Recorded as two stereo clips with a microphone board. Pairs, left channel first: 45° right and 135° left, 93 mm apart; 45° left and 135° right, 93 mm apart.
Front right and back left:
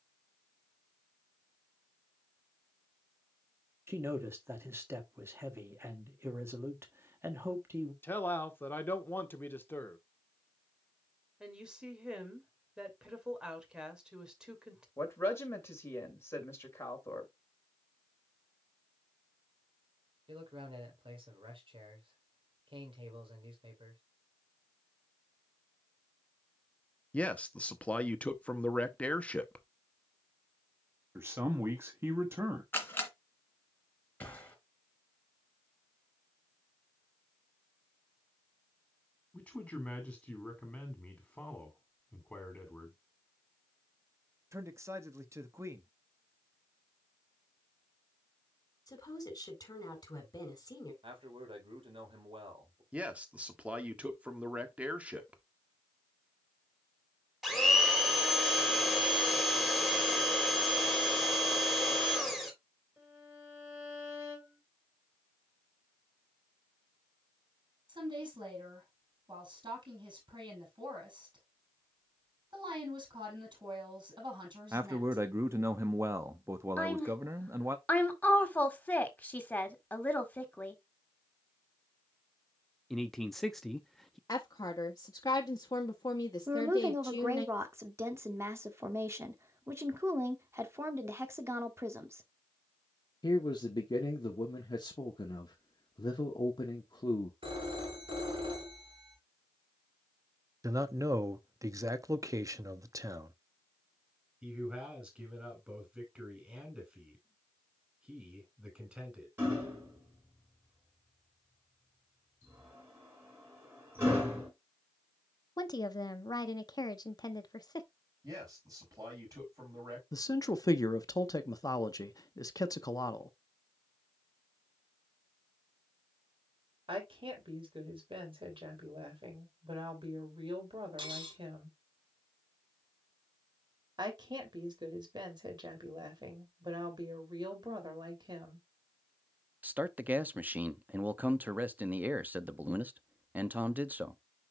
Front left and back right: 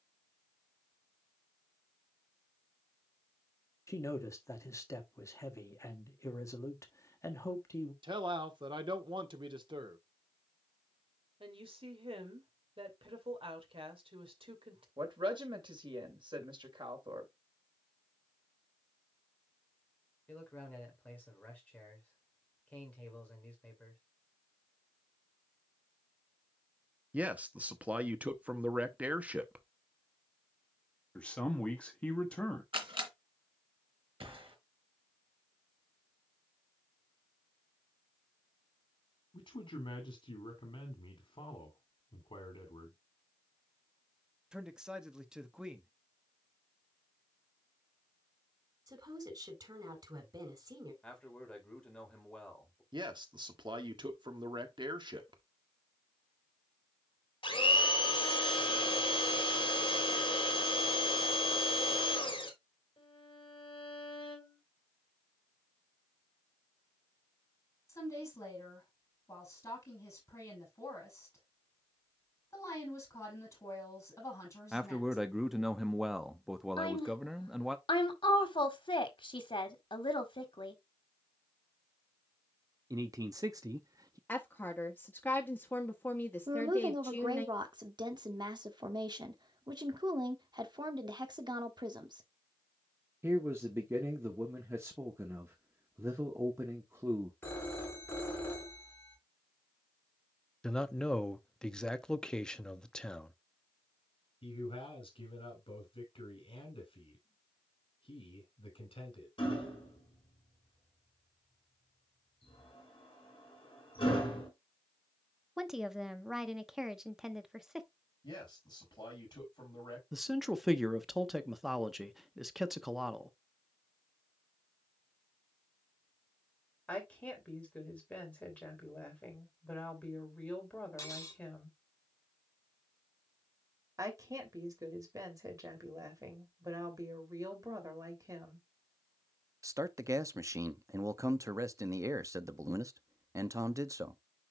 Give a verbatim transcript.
She noticed that his step was heavy and irresolute, and hoped he would tell Alf that I don't want to be disturbed. "And you see him, that pitiful outcast who is too content—" "What regiment is he in?" said Mister Calthorpe. He looked round at a place of rush chairs, cane tables, and newspapers. "Yes, the supply you took from the wrecked airship." For some weeks he returned. "Which would your Majesty recommend me to follow?" inquired Edward. Turned excitedly to the Queen. "Suppose it should turn out to have been a senior—" Afterward I grew to know him well. "Yes, the supply you took from the wrecked airship." Some days later, while stalking his prey in the forest, the lion was caught in the toils of a hunter's Afterward net. I grew to know him well, both while I'm, I was governor and while— "I'm awful sick," she said, a little thickly. In eighteen sixty, F. Carter subscribed and sworn before me this third day of June. Gray rocks of dense and massive formation, which in cooling had formed into hexagonal prisms. Here was the beginning the woman had spoken of, little opening clue. Do not know the exact location of the town. He who has given up both victory and defeat, he the contented. Twenty of them ride in a carriage intended for six. Yes, the supply you took from the wreck. The central figure of Toltec mythology is Quetzalcoatl. "I can't be as good as Ben," said Jumpy, laughing, "but I'll be a real brother like him." "I can't be as good as Ben," said Jumpy, laughing, "but I'll be a real brother like him." "Start the gas machine, and we'll come to rest in the air," said the balloonist, and Tom did so.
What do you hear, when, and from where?
3.9 s a man speaking: 85° left, 1.5 m
8.0 s a man speaking: 110° right, 1.4 m
11.4 s a woman speaking: 145° right, 2.5 m
15.0 s a woman speaking: 105° right, 2.5 m
20.3 s a man speaking: 115° left, 2.5 m
27.1 s a man speaking: 90° right, 0.8 m
31.1 s a man speaking: 105° left, 1.2 m
32.7 s a camera shutter: 110° right, 2 m
34.2 s a gunshot: 120° right, 4 m
39.3 s a man speaking: 35° left, 2 m
44.5 s a man speaking: 150° left, 1.1 m
48.9 s a woman speaking: 90° right, 4 m
51.0 s a man speaking: 125° left, 3.5 m
52.9 s a man speaking: 150° right, 1.6 m
57.4 s a blender: 50° left, 2.5 m
63.0 s a violin: 70° left, 4.5 m
67.9 s a woman speaking: 100° left, 6.5 m
74.7 s a man speaking: 140° left, 0.6 m
76.8 s a woman speaking: 30° left, 1.8 m
82.9 s a man speaking: 130° right, 0.6 m
84.3 s a woman speaking: 20° right, 1.0 m
86.5 s a woman speaking: 165° right, 1.5 m
93.2 s a man speaking: 75° right, 1.1 m
97.4 s a phone ringing: 110° left, 4 m
100.6 s a man speaking: 120° left, 0.7 m
104.4 s a man speaking: 60° left, 4.5 m
109.4 s hammering: 70° left, 5.5 m
115.6 s a woman speaking: 50° right, 0.8 m
118.2 s a man speaking: 85° left, 5.5 m
120.1 s a man speaking: 50° right, 0.8 m
126.9 s a woman speaking: 120° left, 3.5 m
131.0 s cutlery clinking: 100° left, 3 m
134.0 s a woman speaking: 175° left, 3 m
139.6 s a man speaking: 165° right, 0.6 m